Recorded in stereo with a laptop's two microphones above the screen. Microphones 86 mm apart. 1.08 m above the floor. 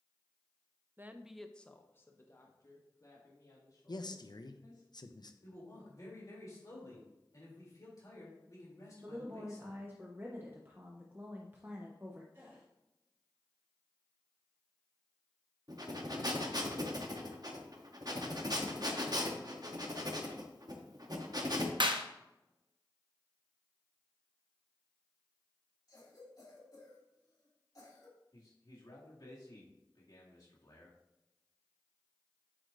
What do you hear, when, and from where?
1.0 s a woman speaking: 25° right (ahead or behind), 0.7 m; by 4.8 s 55° left (ahead or behind), 3.5 m
3.9 s a man speaking: 60° left (ahead or behind), 0.7 m
5.4 s a man speaking: 45° left (ahead or behind), 3 m
9.0 s a woman speaking: 25° right (ahead or behind), 0.6 m
12.3 s a gasp: 30° right (ahead or behind), 3.5 m
15.7 s breathing: 55° right (ahead or behind), 0.9 m
21.8 s a clap: 75° right (ahead or behind), 0.7 m
25.9 s a cough: 55° left (ahead or behind), 2.5 m
28.3 s a man speaking: 65° left (ahead or behind), 2.5 m